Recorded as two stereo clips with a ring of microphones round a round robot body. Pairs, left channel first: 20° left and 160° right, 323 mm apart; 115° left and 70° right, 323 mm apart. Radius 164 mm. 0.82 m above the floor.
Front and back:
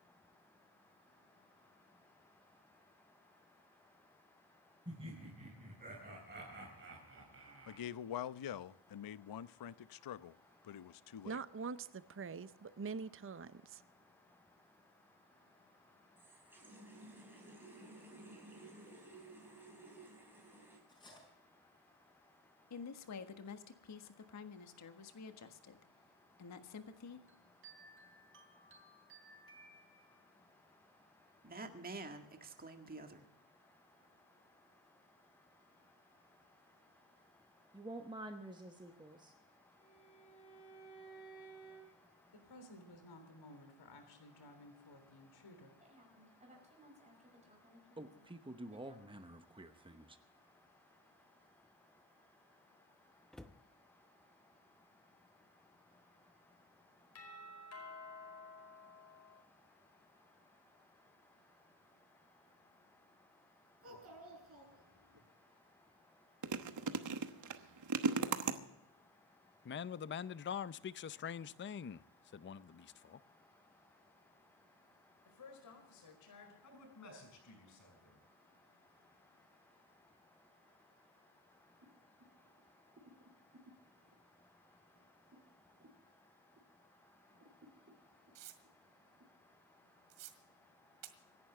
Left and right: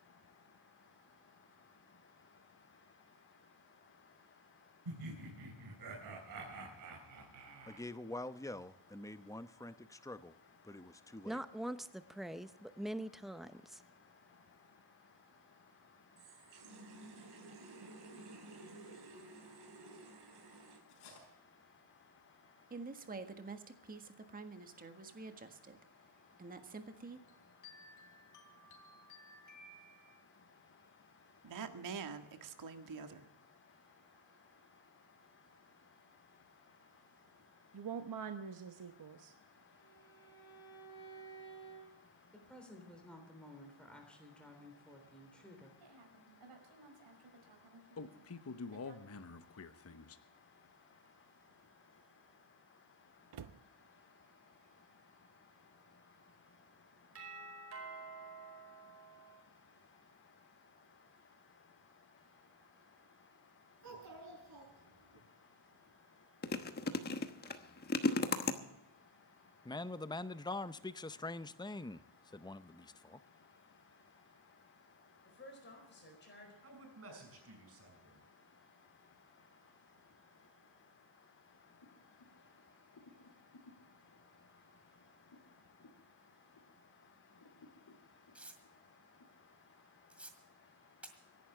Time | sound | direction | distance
4.8 | laughter | 80° right | 4.5 m
7.7 | a man speaking | 35° left | 0.6 m
11.2 | a woman speaking | 155° right | 0.7 m
16.2 | a running tap | 75° right | 4.5 m
20.9 | cutlery clinking | 100° left | 5.5 m
22.7 | a woman speaking | 5° right | 1.5 m
27.3 | a chime | 150° left | 4 m
31.4 | a woman speaking | 95° right | 1.8 m
37.7 | a woman speaking | 80° right | 1.0 m
39.8 | a violin | 35° left | 9.5 m
42.3 | a woman speaking | 25° left | 3.5 m
45.8 | a woman speaking | 90° right | 5.5 m
48.0 | a man speaking | 135° left | 1.0 m
53.3 | a cupboard door | 65° right | 0.7 m
57.1 | a doorbell | 20° right | 5 m
63.8 | a child speaking | 105° right | 8.5 m
66.4 | chewing | 170° left | 1.1 m
69.7 | a man speaking | 45° left | 0.5 m
75.2 | a woman speaking | 55° left | 4.5 m
76.6 | a man speaking | 20° right | 6.5 m
81.8 | boiling | 145° left | 3 m
88.3 | tearing paper | 155° right | 1.8 m